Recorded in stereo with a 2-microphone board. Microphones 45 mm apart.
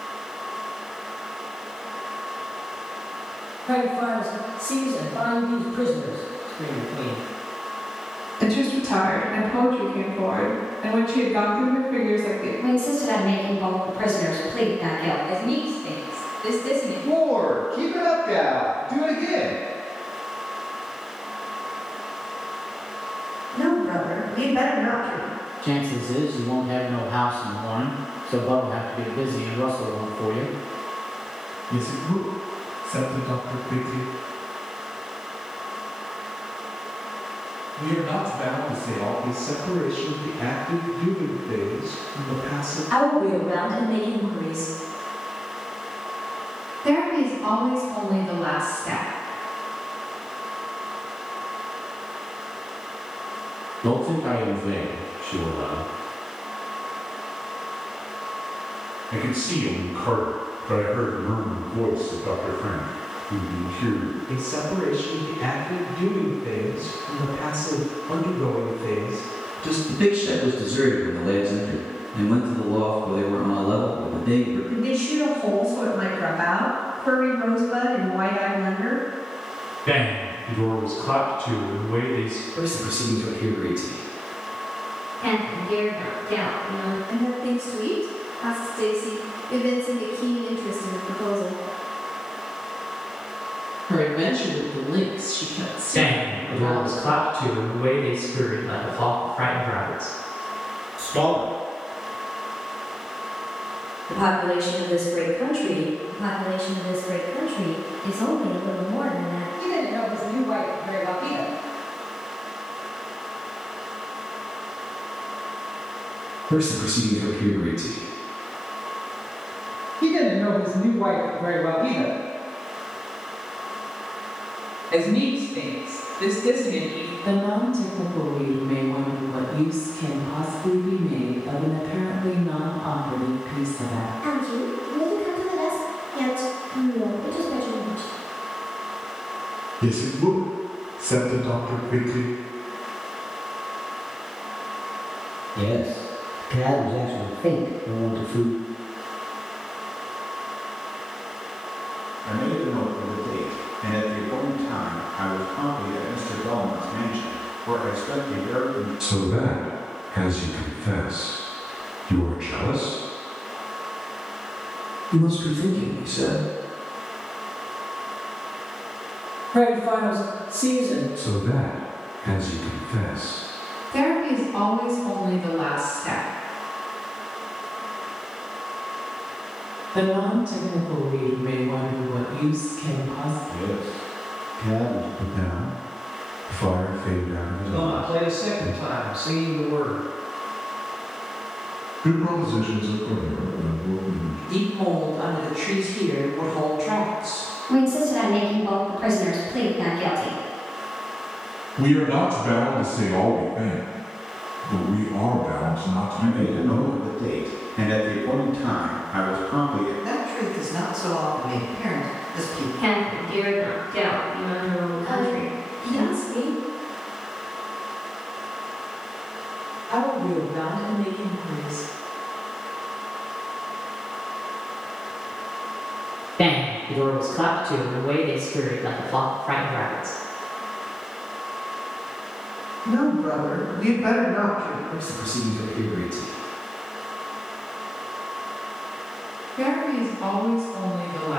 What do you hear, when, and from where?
3.7 s a man speaking: 15° left (ahead or behind), 1.0 m
8.4 s a woman speaking: 5° right (ahead or behind), 1.2 m
12.6 s a woman speaking: 20° left (ahead or behind), 1.9 m
15.3 s a woman speaking: 15° left (ahead or behind), 1.0 m
17.0 s a woman speaking: 15° right (ahead or behind), 1.3 m
23.5 s a woman speaking: 25° left (ahead or behind), 1.9 m
25.6 s a man speaking: 30° left (ahead or behind), 1.3 m
31.7 s a man speaking: 55° left (ahead or behind), 1.7 m
37.8 s a man speaking: 30° right (ahead or behind), 1.3 m
39.2 s a man speaking: 5° left (ahead or behind), 1.2 m
42.9 s a woman speaking: centre (ahead or behind), 1.6 m
46.8 s a woman speaking: 15° right (ahead or behind), 1.5 m
53.8 s a man speaking: 25° left (ahead or behind), 1.4 m
59.1 s a man speaking: 25° right (ahead or behind), 1.4 m
64.3 s a man speaking: 35° left (ahead or behind), 1.9 m
69.9 s a man speaking: 15° right (ahead or behind), 1.4 m
74.7 s a woman speaking: 10° right (ahead or behind), 1.1 m
79.9 s a man speaking: 25° left (ahead or behind), 1.8 m
82.5 s a man speaking: 25° right (ahead or behind), 1.1 m
85.2 s a woman speaking: 40° left (ahead or behind), 1.9 m
87.1 s a woman speaking: 35° left (ahead or behind), 1.3 m
93.9 s a woman speaking: 20° left (ahead or behind), 1.5 m
95.9 s a man speaking: 25° left (ahead or behind), 1.6 m
101.0 s a man speaking: 5° right (ahead or behind), 1.1 m
104.1 s a woman speaking: 5° right (ahead or behind), 1.3 m
106.1 s a woman speaking: 20° left (ahead or behind), 1.0 m
109.6 s a woman speaking: 25° left (ahead or behind), 1.9 m
116.5 s a man speaking: 5° left (ahead or behind), 1.4 m
120.0 s a woman speaking: 30° left (ahead or behind), 1.7 m
124.9 s a woman speaking: 30° right (ahead or behind), 1.2 m
127.2 s a woman speaking: 15° left (ahead or behind), 1.1 m
134.2 s a woman speaking: 45° left (ahead or behind), 1.6 m
139.8 s a man speaking: 20° right (ahead or behind), 1.2 m
145.6 s a man speaking: 30° left (ahead or behind), 1.8 m
152.2 s a man speaking: 25° right (ahead or behind), 1.1 m
159.0 s a man speaking: 10° right (ahead or behind), 1.0 m
165.1 s a man speaking: 5° right (ahead or behind), 1.3 m
169.5 s a man speaking: 40° left (ahead or behind), 1.5 m
171.2 s a man speaking: 25° left (ahead or behind), 1.8 m
173.9 s a woman speaking: 5° right (ahead or behind), 1.1 m
179.9 s a woman speaking: 25° right (ahead or behind), 1.3 m
183.5 s a man speaking: 10° left (ahead or behind), 1.5 m
185.2 s a man speaking: 35° left (ahead or behind), 1.9 m
187.7 s a man speaking: 15° right (ahead or behind), 1.2 m
192.0 s a man speaking: 5° right (ahead or behind), 1.0 m
194.5 s a woman speaking: centre (ahead or behind), 1.2 m
197.7 s a woman speaking: 10° right (ahead or behind), 1.0 m
201.8 s a man speaking: 25° left (ahead or behind), 1.2 m
206.2 s a man speaking: 30° right (ahead or behind), 1.1 m
210.0 s a man speaking: 10° right (ahead or behind), 1.0 m
212.8 s a woman speaking: centre (ahead or behind), 1.8 m
215.1 s a woman speaking: 10° right (ahead or behind), 1.0 m
219.9 s a woman speaking: 20° left (ahead or behind), 1.8 m
226.4 s a man speaking: 20° left (ahead or behind), 1.7 m
232.8 s a woman speaking: 5° right (ahead or behind), 1.3 m
234.9 s a man speaking: 25° left (ahead or behind), 1.1 m
239.6 s a woman speaking: centre (ahead or behind), 1.4 m